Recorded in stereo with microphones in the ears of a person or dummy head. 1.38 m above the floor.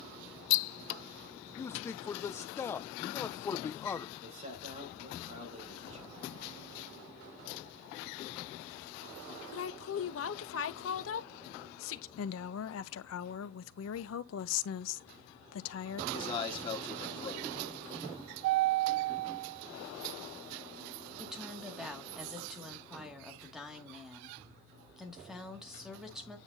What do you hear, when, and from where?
1.6 s a man speaking: 15° left (ahead or behind), 0.6 m
4.2 s a man speaking: 35° right (ahead or behind), 4.5 m
9.5 s a woman speaking: 70° left (ahead or behind), 1.0 m
12.2 s a woman speaking: 80° left, 0.8 m
16.1 s a man speaking: 25° left (ahead or behind), 1.4 m
21.2 s a woman speaking: centre (ahead or behind), 2 m